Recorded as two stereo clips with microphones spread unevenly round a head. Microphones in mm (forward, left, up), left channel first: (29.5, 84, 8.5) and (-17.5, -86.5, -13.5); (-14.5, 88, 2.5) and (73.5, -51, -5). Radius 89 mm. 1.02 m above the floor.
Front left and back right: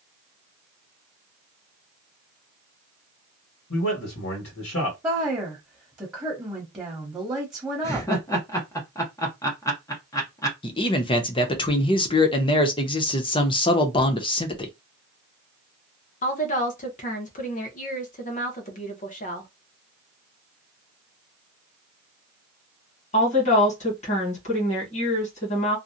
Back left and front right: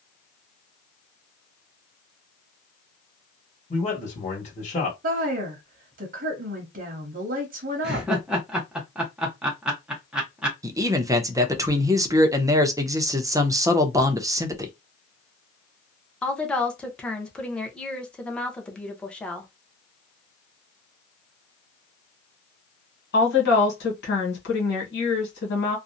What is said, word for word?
We went this morning to the shop. Fire! The curtain went down, the lights went up. He even fancied that between his spirit and theirs existed some subtle bond of sympathy. All the dolls took turns putting their ears to the mouth of the beautiful shell. All the dolls took turns putting their ears to the mouth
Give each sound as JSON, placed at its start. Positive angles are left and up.
{"t": 3.7, "sound": "a man speaking", "azimuth_deg": 75, "distance_m": 1.2}
{"t": 5.0, "sound": "a woman speaking", "azimuth_deg": -25, "distance_m": 0.9}
{"t": 7.8, "sound": "laughter", "azimuth_deg": 10, "distance_m": 0.7}
{"t": 10.6, "sound": "a man speaking", "azimuth_deg": 10, "distance_m": 0.6}
{"t": 16.2, "sound": "a woman speaking", "azimuth_deg": 40, "distance_m": 0.8}
{"t": 23.1, "sound": "a woman speaking", "azimuth_deg": 130, "distance_m": 1.3}